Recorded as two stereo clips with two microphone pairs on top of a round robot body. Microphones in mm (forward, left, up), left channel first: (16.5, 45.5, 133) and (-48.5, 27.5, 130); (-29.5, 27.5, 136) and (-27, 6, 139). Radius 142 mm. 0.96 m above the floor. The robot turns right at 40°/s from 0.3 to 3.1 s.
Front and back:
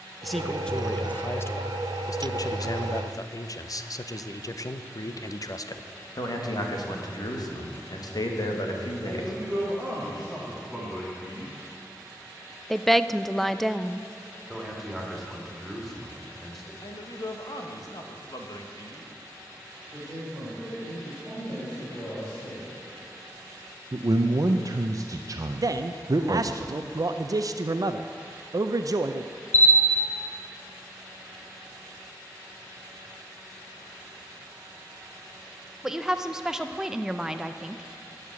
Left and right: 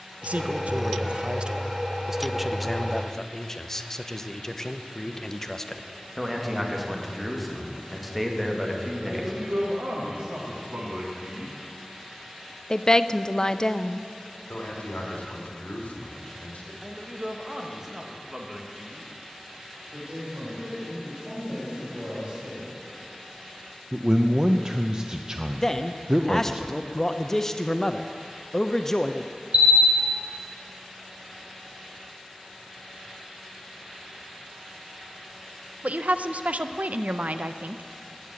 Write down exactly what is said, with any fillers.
Is equal to or in the highest order. The student should examine that of the ancients, such as the Egyptian, Greek, and Etruscan. So Antiochus went to Jerusalem and stayed there but a few days. They begged him to lie down. So Antiochus went to Jerusalem and stayed. And the leader of armies stopped the slumbering king. When one turns to China, then Ashpenaz brought the dish to her mother, overjoyed at But you have some special point in your mind, I think.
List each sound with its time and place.
0.2 s a man speaking: 75° right, 0.9 m; by 5.9 s 35° left, 0.9 m
6.2 s a man speaking: 10° left, 2 m
9.1 s a man speaking: 80° right, 2 m
12.7 s a woman speaking: 105° left, 0.7 m
14.5 s a man speaking: 105° left, 3 m
16.8 s a man speaking: 5° right, 1.7 m
19.9 s a man speaking: 50° right, 5.5 m
23.9 s a man speaking: 140° right, 0.7 m
25.6 s a man speaking: 170° left, 0.6 m
29.5 s a bell: 50° right, 1.1 m
35.8 s a woman speaking: 85° right, 0.5 m